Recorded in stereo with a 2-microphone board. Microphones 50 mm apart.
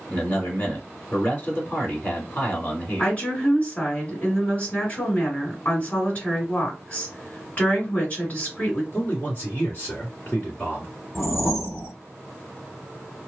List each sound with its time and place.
0.1 s a man speaking: 35° left (ahead or behind), 2 m
3.0 s a woman speaking: 35° left (ahead or behind), 1.8 m
8.9 s a man speaking: 35° left (ahead or behind), 1.8 m
11.2 s a whoosh: 75° left (ahead or behind), 1.2 m